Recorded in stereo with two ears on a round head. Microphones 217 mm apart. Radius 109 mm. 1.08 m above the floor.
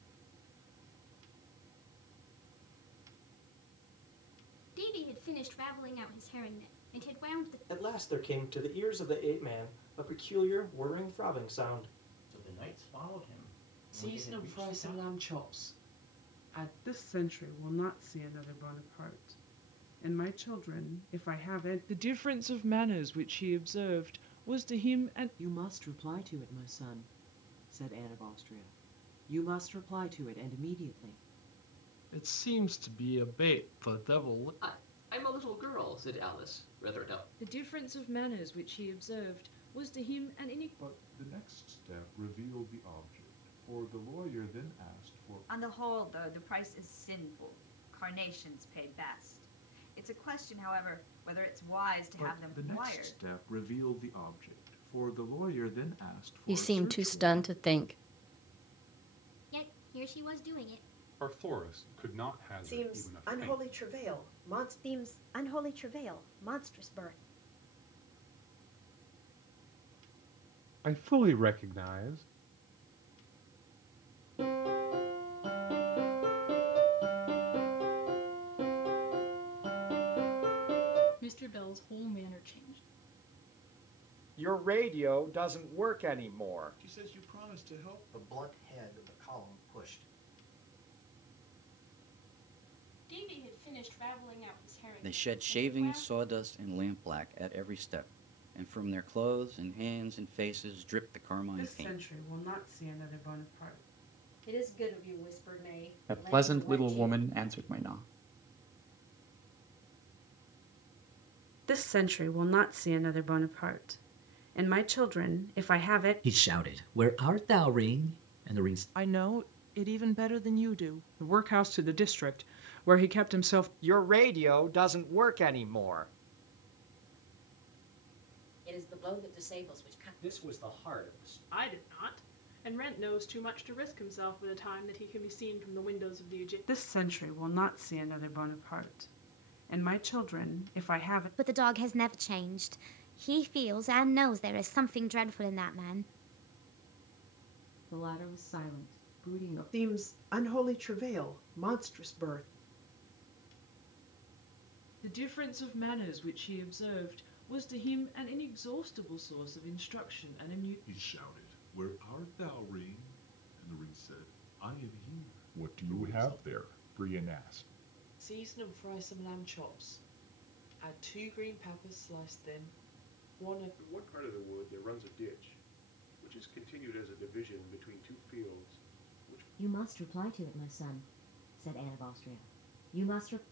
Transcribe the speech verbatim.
Davy had finished raveling out his herring net, and had wound the... At last there came to the ears of the ape man a peculiar whirring, throbbing sound. So the knights followed him. Seasonal fries and lamb chops. At this century will not see another Bonaparte. And my children, if I have it... The difference of manners which he observed was to him and... You must reply to it, my son, said Anne of Austria. You must reply to it, and immediately. It seems to be a bait for the devil. I, I'm a little girl, said Alice, rather doubtful. The difference of manners which he observed was to him an inequality. But the next step revealed the object, for the lawyer then asked for... On the whole, though, the price is sinful. Carnations pay best. It's a question, however, whether it's wise to but have them the acquired. The next step revealed the object, for the lawyer then asked for... He seemed too stunned to think. Yet, here she was doing it. Arthurus could not hazard Seems even a unholy faint. travail. Monst Seems unholy travail. Monstrous birth. I fully recognize... Mister Bell's whole manner changed. Your radio doesn't work anymore. She says you promised to help. The blunt head of the column pushed. Davy had finished raveling out his herring. They shed shavings, sawdust, and lampblack at every step, and from their clothes and hands and faces dripped the carmine this paint. This century will not see another Bonaparte. It is good of you, whispered May. A pleasant little woman answered my knock. This century will not see another Bonaparte. And my children, if I have it... He shouted, Where art thou, ring? And the ring... I know it even better than you do. The workhouse to the district, where he kept himself... Your radio doesn't work anymore. It is the blow that disables which cut... This was the heart of this. I did not. And Rent knows too much to risk himself at a time that he can be seen from the windows of the Egypt. This century will not see another Bonaparte. And my children, if I have it... But the dog has never changed. He feels and knows there is something dreadful in that man. The latter was silent, brooding over... Seems unholy travail, monstrous birth. The difference of manners which he observed was to him an inexhaustible source of instruction and amusement. He shouted, Where art thou, ring? And the ring said, I am here. What do you have there? Brian asked. Season and fry some lamb chops. Add two green peppers sliced thin. One of... In one part of the wood there runs a ditch, which is continued as a division between two fields, which... You must reply to it, my son, said Anne of Austria. You must... Re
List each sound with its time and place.
4.8 s a woman speaking: 60° left (ahead or behind), 1.2 m
7.7 s a man speaking: 25° left (ahead or behind), 4.5 m
12.3 s a man speaking: 30° left (ahead or behind), 5 m
13.9 s a woman speaking: 20° right (ahead or behind), 7 m
16.9 s a woman speaking: 45° left (ahead or behind), 1.1 m
21.9 s a woman speaking: 35° right (ahead or behind), 0.6 m
25.4 s a woman speaking: 20° right (ahead or behind), 1.4 m
32.1 s a man speaking: 70° left (ahead or behind), 1.0 m
34.6 s a man speaking: 70° left (ahead or behind), 3.5 m
37.4 s a woman speaking: 40° left (ahead or behind), 1.4 m
40.8 s a man speaking: 30° right (ahead or behind), 2.5 m
45.5 s a woman speaking: 75° left (ahead or behind), 2 m
52.2 s a man speaking: 65° left (ahead or behind), 1.7 m
56.5 s a woman speaking: centre (ahead or behind), 0.8 m
59.5 s a woman speaking: 70° left (ahead or behind), 1.6 m
61.2 s a man speaking: 5° right (ahead or behind), 2.5 m
62.6 s a woman speaking: 10° right (ahead or behind), 4.5 m
64.8 s a woman speaking: 5° left (ahead or behind), 1.5 m
70.8 s a man speaking: 30° right (ahead or behind), 0.6 m
74.4 s a piano: 25° right (ahead or behind), 8 m
81.2 s a woman speaking: 40° left (ahead or behind), 2.5 m
84.4 s a man speaking: 10° right (ahead or behind), 1.2 m
86.8 s a man speaking: 30° right (ahead or behind), 3.5 m
88.1 s a man speaking: centre (ahead or behind), 9 m
93.1 s a woman speaking: 25° left (ahead or behind), 6.5 m
95.0 s a man speaking: 30° right (ahead or behind), 0.8 m
101.6 s a woman speaking: 35° left (ahead or behind), 5.5 m
104.5 s a woman speaking: 25° left (ahead or behind), 5.5 m
106.1 s a man speaking: 10° right (ahead or behind), 1.3 m
111.7 s a woman speaking: 50° right (ahead or behind), 1.1 m
116.2 s a man speaking: 50° right (ahead or behind), 1.1 m
119.0 s a woman speaking: 45° right (ahead or behind), 0.5 m
121.2 s a woman speaking: 50° right (ahead or behind), 0.8 m
123.8 s a man speaking: 70° right (ahead or behind), 0.7 m
128.7 s a woman speaking: centre (ahead or behind), 7 m
130.2 s a man speaking: 10° right (ahead or behind), 10 m
131.5 s a woman speaking: 45° left (ahead or behind), 3 m
136.7 s a woman speaking: 80° left, 1.3 m
141.4 s a woman speaking: 35° right (ahead or behind), 0.5 m
147.9 s a woman speaking: 50° left (ahead or behind), 1.5 m
149.7 s a woman speaking: centre (ahead or behind), 2 m
155.0 s a woman speaking: 55° left (ahead or behind), 2.5 m
160.9 s a man speaking: 65° left (ahead or behind), 1.9 m
165.6 s a man speaking: 45° right (ahead or behind), 1.0 m
168.2 s a woman speaking: 35° left (ahead or behind), 3.5 m
173.8 s a man speaking: 50° left (ahead or behind), 3 m
179.6 s a woman speaking: 30° left (ahead or behind), 1.5 m